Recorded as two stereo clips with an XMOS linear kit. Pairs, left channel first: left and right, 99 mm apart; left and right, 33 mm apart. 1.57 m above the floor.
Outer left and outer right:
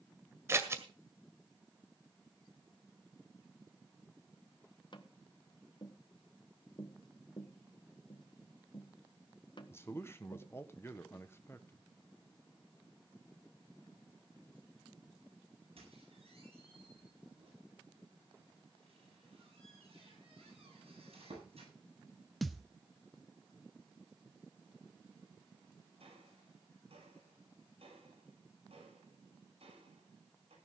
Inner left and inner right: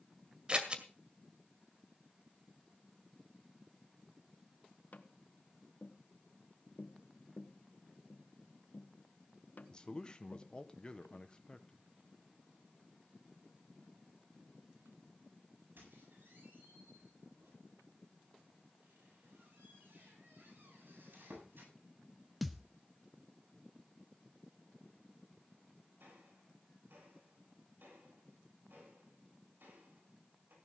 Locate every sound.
0.5 s scissors: 30° right (ahead or behind), 2.0 m
4.9 s tapping: 50° left (ahead or behind), 1.0 m
9.7 s a man speaking: 25° left (ahead or behind), 1.4 m
15.8 s a squeak: 85° right, 8 m
22.4 s a thud: centre (ahead or behind), 0.9 m
26.0 s ticking: 85° right, 7 m